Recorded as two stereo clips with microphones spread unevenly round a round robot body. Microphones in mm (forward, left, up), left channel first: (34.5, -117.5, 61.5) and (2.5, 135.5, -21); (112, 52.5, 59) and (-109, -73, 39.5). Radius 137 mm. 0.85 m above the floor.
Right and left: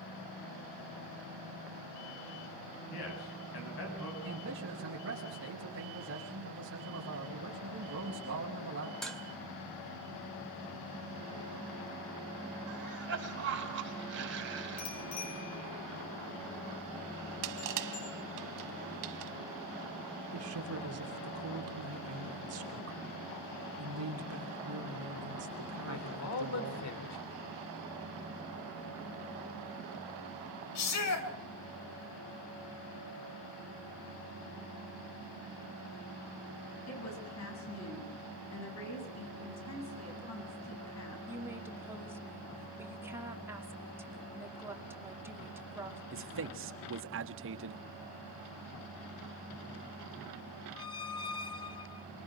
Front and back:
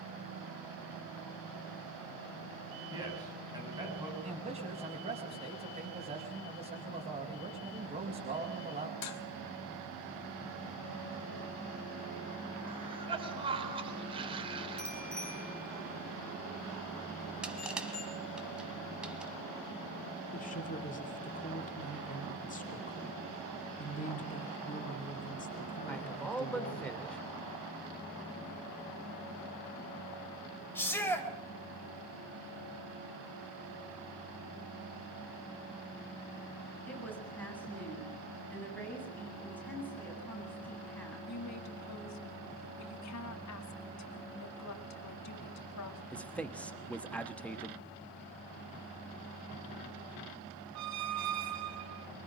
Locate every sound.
2.9 s a man speaking: 75° right, 8 m
4.2 s a man speaking: 145° left, 4 m
9.0 s dishes clattering: 5° left, 2 m
12.7 s a cough: 140° left, 4 m
14.8 s a bicycle bell: 55° right, 9.5 m
17.4 s crushing: 120° left, 1.3 m
20.3 s a woman speaking: 90° left, 3 m
25.9 s a man speaking: 55° right, 2.5 m
30.8 s a shout: 50° right, 4 m
36.9 s a woman speaking: 55° right, 8.5 m
41.3 s a woman speaking: 25° left, 2.5 m
46.1 s a man speaking: 115° left, 1.3 m
50.8 s a squeak: 160° right, 1.3 m